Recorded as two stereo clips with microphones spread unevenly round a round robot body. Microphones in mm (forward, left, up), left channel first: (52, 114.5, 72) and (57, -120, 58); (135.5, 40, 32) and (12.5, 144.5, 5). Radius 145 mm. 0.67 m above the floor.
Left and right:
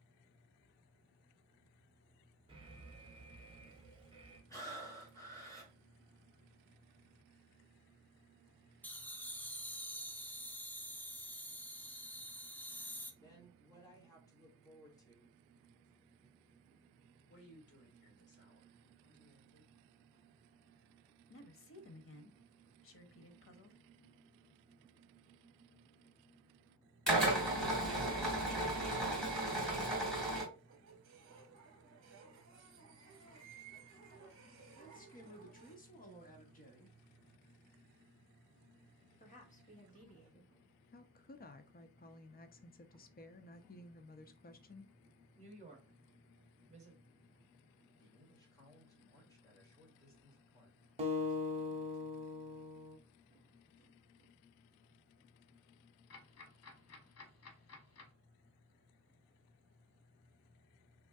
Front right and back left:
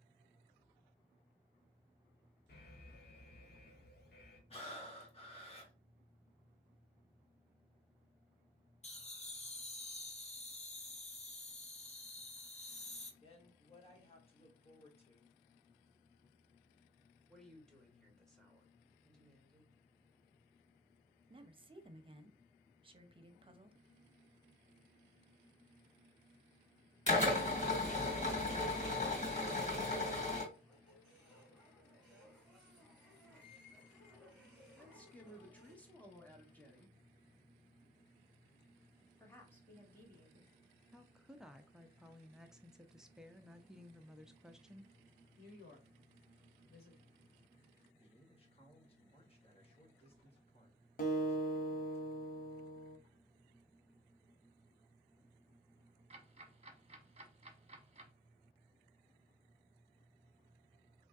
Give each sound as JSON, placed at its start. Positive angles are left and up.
{"t": 2.5, "sound": "an alarm", "azimuth_deg": -25, "distance_m": 1.4}
{"t": 4.5, "sound": "breathing", "azimuth_deg": 15, "distance_m": 1.8}
{"t": 8.8, "sound": "laughter", "azimuth_deg": 5, "distance_m": 1.2}
{"t": 13.2, "sound": "a woman speaking", "azimuth_deg": 15, "distance_m": 2.0}
{"t": 17.3, "sound": "a woman speaking", "azimuth_deg": 50, "distance_m": 2.5}
{"t": 21.3, "sound": "a woman speaking", "azimuth_deg": 100, "distance_m": 0.9}
{"t": 27.1, "sound": "a drill", "azimuth_deg": 5, "distance_m": 2.5}
{"t": 30.6, "sound": "a squeak", "azimuth_deg": -120, "distance_m": 0.7}
{"t": 34.8, "sound": "a man speaking", "azimuth_deg": 45, "distance_m": 1.2}
{"t": 39.2, "sound": "a woman speaking", "azimuth_deg": 40, "distance_m": 1.4}
{"t": 40.9, "sound": "a woman speaking", "azimuth_deg": 70, "distance_m": 0.5}
{"t": 45.4, "sound": "a woman speaking", "azimuth_deg": -40, "distance_m": 1.6}
{"t": 47.9, "sound": "a man speaking", "azimuth_deg": 15, "distance_m": 2.5}
{"t": 51.0, "sound": "a guitar", "azimuth_deg": -25, "distance_m": 0.9}
{"t": 56.1, "sound": "ticking", "azimuth_deg": 95, "distance_m": 1.1}